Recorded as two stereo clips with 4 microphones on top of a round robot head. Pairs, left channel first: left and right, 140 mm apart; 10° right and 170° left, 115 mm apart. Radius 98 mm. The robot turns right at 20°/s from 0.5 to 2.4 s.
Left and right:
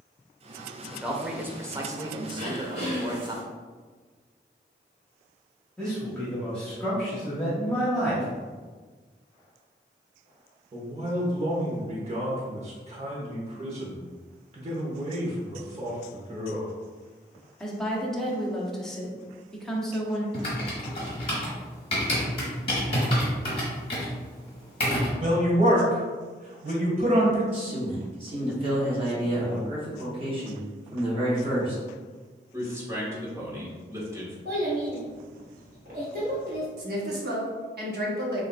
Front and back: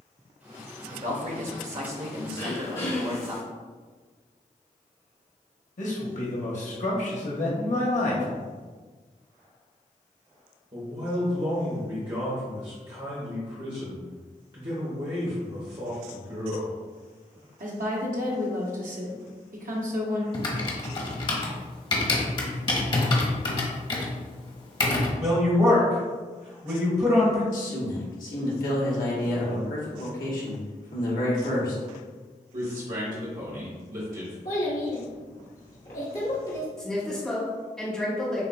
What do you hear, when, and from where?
0.9 s a man speaking: 175° right, 0.9 m; by 3.4 s 145° right, 0.9 m
2.4 s throat clearing: 70° right, 1.7 m
5.8 s a man speaking: 5° left, 1.0 m
10.7 s a man speaking: 135° right, 1.0 m
17.6 s a woman speaking: 175° left, 1.0 m
20.3 s typing on a keyboard: 30° left, 0.8 m
25.2 s a woman speaking: 125° right, 1.6 m
27.5 s a man speaking: 25° right, 1.2 m
32.5 s a man speaking: 160° right, 1.5 m
34.5 s a child speaking: 45° right, 1.3 m
36.8 s a woman speaking: 100° right, 1.1 m